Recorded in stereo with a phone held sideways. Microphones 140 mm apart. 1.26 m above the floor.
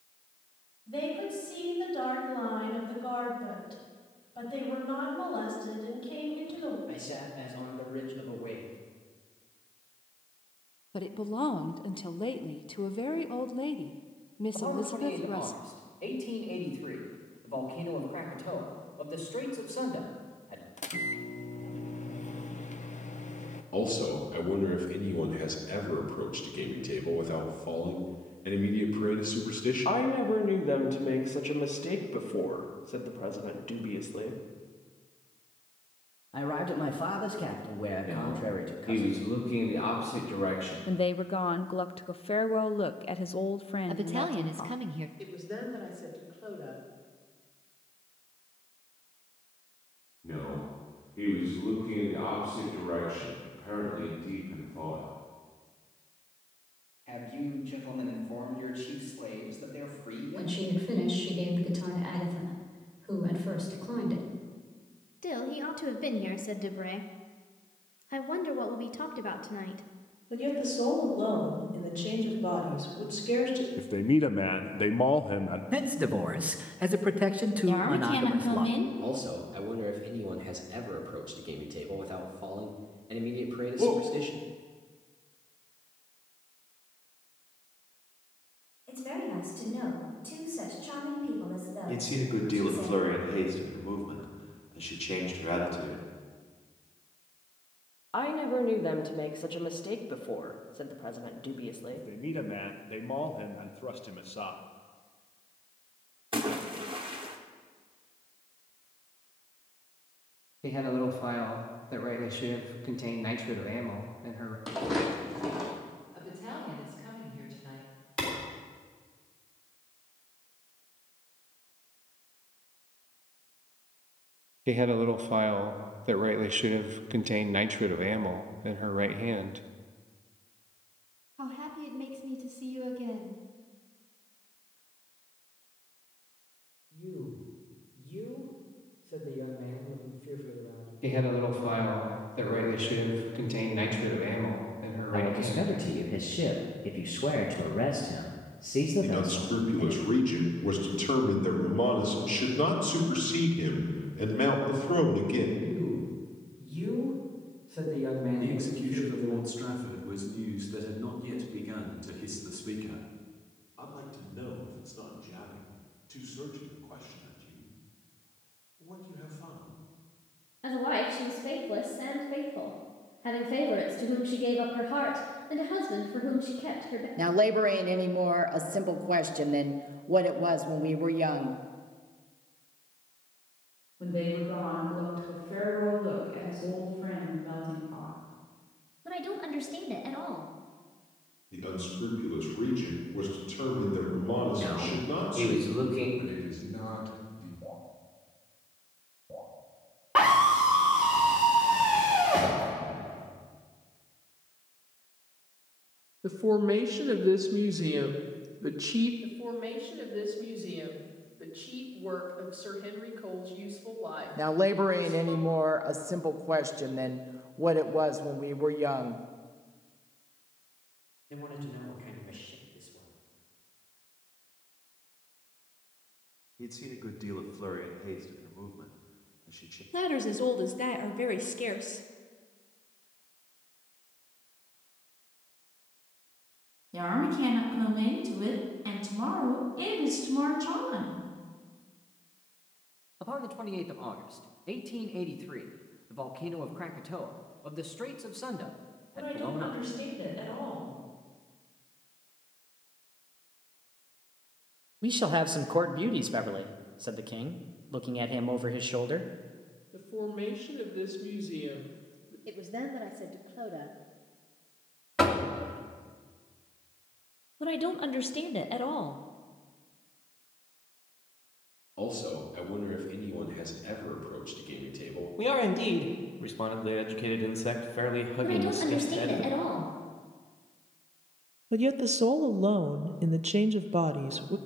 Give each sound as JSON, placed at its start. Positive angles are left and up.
{"t": 0.9, "sound": "a woman speaking", "side_deg": 35, "distance_m": 6.0}
{"t": 6.9, "sound": "a man speaking", "side_deg": 70, "distance_m": 2.0}
{"t": 10.9, "sound": "a woman speaking", "side_deg": 35, "distance_m": 0.6}
{"t": 14.5, "sound": "a man speaking", "side_deg": 70, "distance_m": 3.5}
{"t": 20.8, "sound": "a microwave", "side_deg": 60, "distance_m": 0.7}
{"t": 23.7, "sound": "a man speaking", "side_deg": 75, "distance_m": 1.9}
{"t": 29.9, "sound": "a woman speaking", "side_deg": 60, "distance_m": 1.6}
{"t": 36.3, "sound": "a man speaking", "side_deg": 35, "distance_m": 1.0}
{"t": 38.0, "sound": "a man speaking", "side_deg": 50, "distance_m": 1.4}
{"t": 40.9, "sound": "a woman speaking", "side_deg": 45, "distance_m": 0.5}
{"t": 43.9, "sound": "a woman speaking", "side_deg": -45, "distance_m": 0.5}
{"t": 45.2, "sound": "a woman speaking", "side_deg": 0, "distance_m": 4.0}
{"t": 50.2, "sound": "a man speaking", "side_deg": 25, "distance_m": 2.5}
{"t": 57.1, "sound": "a man speaking", "side_deg": 60, "distance_m": 3.5}
{"t": 60.3, "sound": "a woman speaking", "side_deg": 0, "distance_m": 4.5}
{"t": 65.2, "sound": "a woman speaking", "side_deg": 75, "distance_m": 1.0}
{"t": 70.3, "sound": "a woman speaking", "side_deg": 65, "distance_m": 3.5}
{"t": 73.8, "sound": "a man speaking", "side_deg": 40, "distance_m": 0.6}
{"t": 75.7, "sound": "a man speaking", "side_deg": -10, "distance_m": 0.9}
{"t": 77.7, "sound": "a woman speaking", "side_deg": 45, "distance_m": 1.4}
{"t": 79.0, "sound": "a man speaking", "side_deg": -30, "distance_m": 1.4}
{"t": 83.8, "sound": "a shout", "side_deg": -10, "distance_m": 1.6}
{"t": 88.9, "sound": "a woman speaking", "side_deg": 15, "distance_m": 6.5}
{"t": 91.9, "sound": "a man speaking", "side_deg": 45, "distance_m": 2.0}
{"t": 98.1, "sound": "a woman speaking", "side_deg": 35, "distance_m": 1.3}
{"t": 101.9, "sound": "a man speaking", "side_deg": 45, "distance_m": 1.0}
{"t": 106.3, "sound": "a splash", "side_deg": -35, "distance_m": 1.1}
{"t": 110.6, "sound": "a man speaking", "side_deg": 25, "distance_m": 1.5}
{"t": 114.7, "sound": "footsteps", "side_deg": 0, "distance_m": 2.5}
{"t": 116.1, "sound": "a woman speaking", "side_deg": 0, "distance_m": 4.5}
{"t": 118.2, "sound": "a clap", "side_deg": 10, "distance_m": 3.5}
{"t": 124.7, "sound": "a man speaking", "side_deg": -60, "distance_m": 0.6}
{"t": 131.4, "sound": "a woman speaking", "side_deg": -45, "distance_m": 1.5}
{"t": 136.9, "sound": "a man speaking", "side_deg": 80, "distance_m": 3.5}
{"t": 141.0, "sound": "a man speaking", "side_deg": 70, "distance_m": 3.0}
{"t": 145.1, "sound": "a man speaking", "side_deg": 75, "distance_m": 1.1}
{"t": 149.0, "sound": "a man speaking", "side_deg": 65, "distance_m": 2.5}
{"t": 155.6, "sound": "a man speaking", "side_deg": -5, "distance_m": 5.0}
{"t": 158.4, "sound": "a man speaking", "side_deg": -15, "distance_m": 3.5}
{"t": 163.8, "sound": "a man speaking", "side_deg": 25, "distance_m": 4.0}
{"t": 170.6, "sound": "a woman speaking", "side_deg": 65, "distance_m": 1.4}
{"t": 177.2, "sound": "a woman speaking", "side_deg": -80, "distance_m": 0.8}
{"t": 184.0, "sound": "a woman speaking", "side_deg": 40, "distance_m": 3.5}
{"t": 189.1, "sound": "a woman speaking", "side_deg": 0, "distance_m": 1.4}
{"t": 191.5, "sound": "a man speaking", "side_deg": 60, "distance_m": 4.0}
{"t": 194.6, "sound": "a man speaking", "side_deg": 5, "distance_m": 5.0}
{"t": 196.2, "sound": "a man speaking", "side_deg": 45, "distance_m": 4.5}
{"t": 197.6, "sound": "dripping", "side_deg": -10, "distance_m": 7.0}
{"t": 200.2, "sound": "a scream", "side_deg": -10, "distance_m": 2.5}
{"t": 206.2, "sound": "a woman speaking", "side_deg": -25, "distance_m": 0.8}
{"t": 209.2, "sound": "a woman speaking", "side_deg": -10, "distance_m": 3.0}
{"t": 214.4, "sound": "a woman speaking", "side_deg": -20, "distance_m": 0.7}
{"t": 221.3, "sound": "a man speaking", "side_deg": 80, "distance_m": 3.5}
{"t": 226.6, "sound": "a man speaking", "side_deg": 25, "distance_m": 1.6}
{"t": 229.9, "sound": "a woman speaking", "side_deg": 65, "distance_m": 0.9}
{"t": 236.9, "sound": "a woman speaking", "side_deg": -25, "distance_m": 2.5}
{"t": 243.2, "sound": "a man speaking", "side_deg": 0, "distance_m": 0.9}
{"t": 249.2, "sound": "a woman speaking", "side_deg": 35, "distance_m": 6.0}
{"t": 255.0, "sound": "a man speaking", "side_deg": -35, "distance_m": 0.8}
{"t": 259.9, "sound": "a woman speaking", "side_deg": 55, "distance_m": 2.0}
{"t": 262.5, "sound": "a woman speaking", "side_deg": -55, "distance_m": 0.9}
{"t": 265.2, "sound": "knocking", "side_deg": 5, "distance_m": 2.5}
{"t": 267.6, "sound": "a woman speaking", "side_deg": 45, "distance_m": 0.8}
{"t": 272.0, "sound": "a man speaking", "side_deg": 70, "distance_m": 2.0}
{"t": 275.4, "sound": "a man speaking", "side_deg": 50, "distance_m": 1.0}
{"t": 278.4, "sound": "a woman speaking", "side_deg": 65, "distance_m": 2.5}
{"t": 281.7, "sound": "a woman speaking", "side_deg": -55, "distance_m": 0.5}